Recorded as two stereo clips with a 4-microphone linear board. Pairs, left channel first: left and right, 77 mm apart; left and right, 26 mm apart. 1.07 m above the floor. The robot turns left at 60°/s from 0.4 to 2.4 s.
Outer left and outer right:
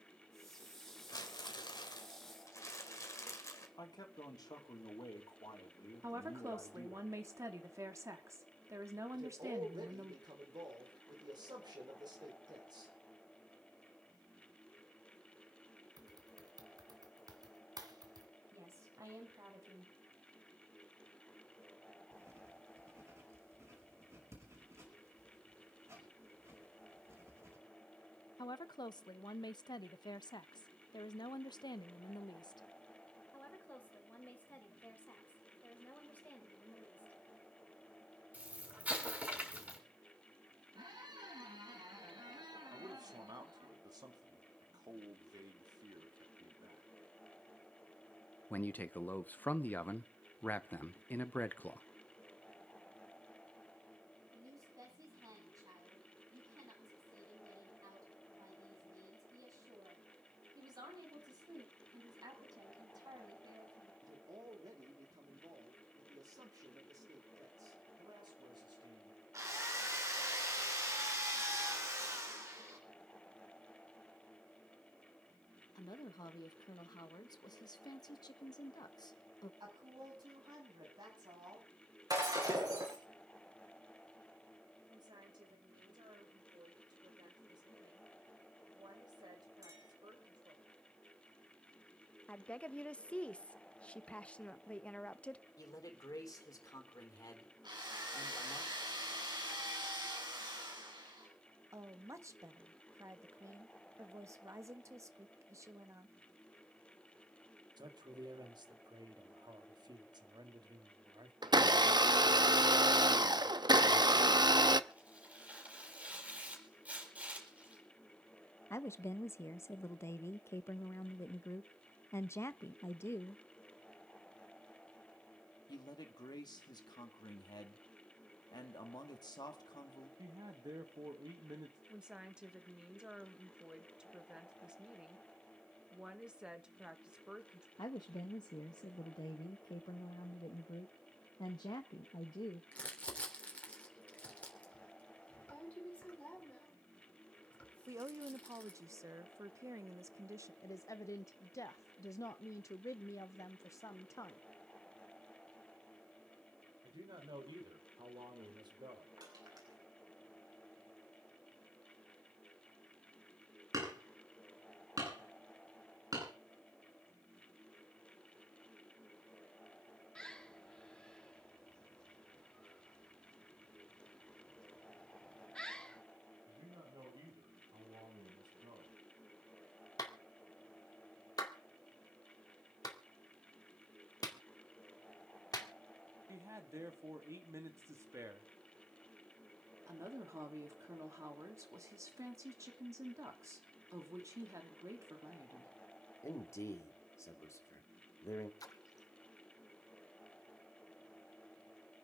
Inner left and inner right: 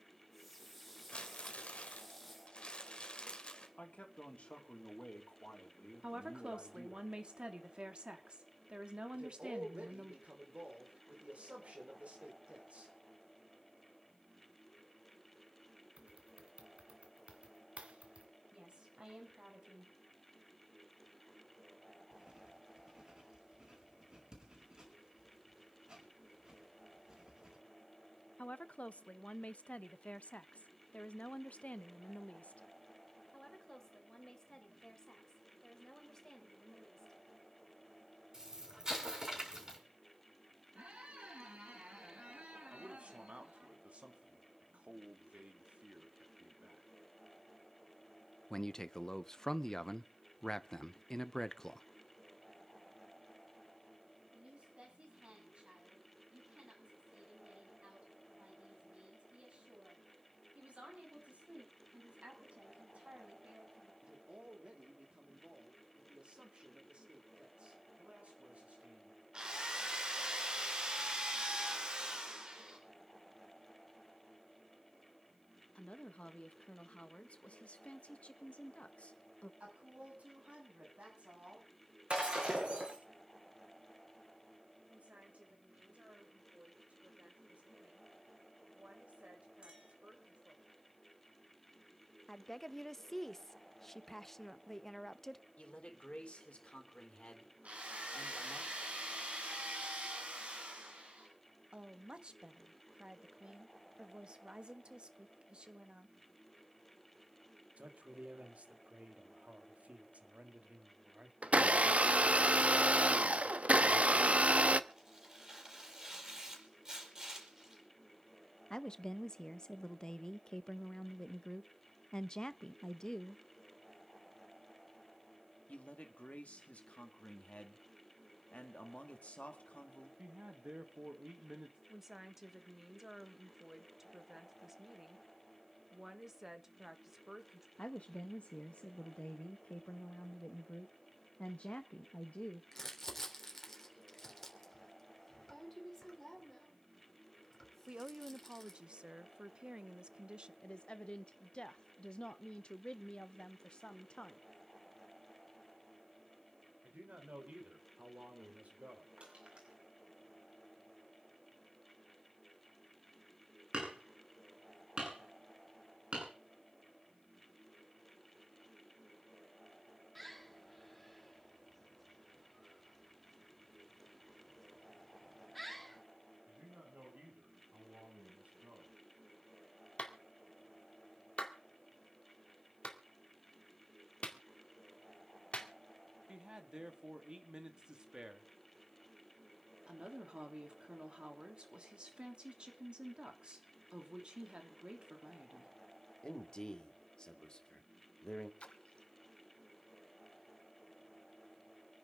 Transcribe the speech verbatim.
I kept on chuckling away quietly. However closely one may study the fair sex, there is no understanding within them. Become involved with the assumption of the state debts. Yes, I am proud of you. However closely one may study the fair sex, there is no understanding them in the least. However closely one may study the fair sex, there is no understanding them in the least. I would have swum out to it, but something, cold, vague fear kept me back. When you take the loaves from the oven, wrap them in a bread cloth. Another hobby of Colonel Howard's was his fancy chickens and ducks. A cool two hundred, that's all. In scientific meetings, our own employees to go back to this meeting. One is said to practice birth control. I beg of you to cease, she passionately interrupted. He let it grace his conquering head. And oh, much better, cried the Queen, her voice rising to a squeak as she went on. Such were the events that preyed on the heart of Felix and rendered him right. I wish Ben was here, said little Davy, capering around the Whitney group. And Jappy, I do. He let it grace his conquering head, and among its soft convo, he had therefore eight minutes. When scientific means are employed to prevent this meeting, one is said to practice birth control. I wish Ben was here, said little Davy, capering around the Whitney group. And Jappy, I do. Why would you be so loud now? We owe you an apology, sir, for appearing in this condition. It is evident death does not mean to rid me of them for some time. I do not know either how long we must go. He had therefore eight minutes to spare. Another hobby of Colonel Howard's was his fancy chickens and ducks, of which he had a great variety. Indeed, said Lucifer, leering.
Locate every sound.
1.1 s crumpling: 120° left, 2.5 m; by 3.7 s 45° left, 2.5 m
3.8 s a man speaking: 60° left (ahead or behind), 3 m
6.0 s a woman speaking: 45° right (ahead or behind), 1.7 m
9.1 s a man speaking: 70° right (ahead or behind), 4.5 m
16.0 s typing on a keyboard: 55° right (ahead or behind), 2 m
18.5 s a woman speaking: 45° right (ahead or behind), 5 m
22.1 s writing: 40° right (ahead or behind), 6 m
28.4 s a woman speaking: 70° left (ahead or behind), 0.8 m
33.3 s a woman speaking: 20° left (ahead or behind), 3.5 m
38.3 s an explosion: 20° right (ahead or behind), 5.5 m
40.8 s a squeak: 75° right (ahead or behind), 3.5 m
42.7 s a man speaking: 65° right (ahead or behind), 2.5 m
48.5 s a man speaking: 25° left (ahead or behind), 0.7 m
54.3 s a woman speaking: 55° right (ahead or behind), 7.5 m
60.5 s a woman speaking: 70° right (ahead or behind), 8 m
64.0 s a man speaking: 50° right (ahead or behind), 2.5 m
68.0 s a man speaking: 80° right, 8.5 m
69.3 s a drill: 45° right (ahead or behind), 3.5 m
75.8 s a woman speaking: 65° left (ahead or behind), 1.6 m
79.6 s a woman speaking: 75° right (ahead or behind), 7 m
82.1 s breaking glass: 60° right (ahead or behind), 8 m
84.9 s a woman speaking: 75° right (ahead or behind), 5.5 m
89.6 s a clink: 50° right (ahead or behind), 7.5 m
92.3 s a woman speaking: 15° left (ahead or behind), 0.8 m
95.6 s a man speaking: 50° left (ahead or behind), 4 m
97.6 s a drill: 85° right, 7 m
101.7 s a woman speaking: 45° right (ahead or behind), 1.4 m
107.8 s a man speaking: 75° right (ahead or behind), 1.7 m
111.4 s a blender: 70° right (ahead or behind), 0.7 m
114.9 s tearing paper: 20° right (ahead or behind), 5.5 m
118.7 s a woman speaking: 35° left (ahead or behind), 0.6 m
125.7 s a man speaking: 70° left (ahead or behind), 1.6 m
130.2 s a man speaking: 55° right (ahead or behind), 1.7 m
131.9 s a woman speaking: 10° right (ahead or behind), 1.4 m
137.8 s a woman speaking: 65° left (ahead or behind), 1.2 m
142.7 s crumpling: 20° left (ahead or behind), 3 m
147.9 s a woman speaking: 45° right (ahead or behind), 0.6 m
150.6 s a woman speaking: 45° left (ahead or behind), 0.6 m
156.8 s a man speaking: 85° right, 3.5 m
159.2 s crushing: 60° right (ahead or behind), 8 m
163.7 s hammering: 50° right (ahead or behind), 9 m
170.2 s a bird: 10° left (ahead or behind), 0.9 m
176.5 s a man speaking: 85° right, 6.5 m
180.0 s a clap: 55° left (ahead or behind), 2 m
186.3 s a man speaking: 40° right (ahead or behind), 1.8 m
189.9 s a woman speaking: 45° right (ahead or behind), 3 m
196.2 s a man speaking: 40° left (ahead or behind), 1.8 m
198.6 s a splash: 50° left (ahead or behind), 1.0 m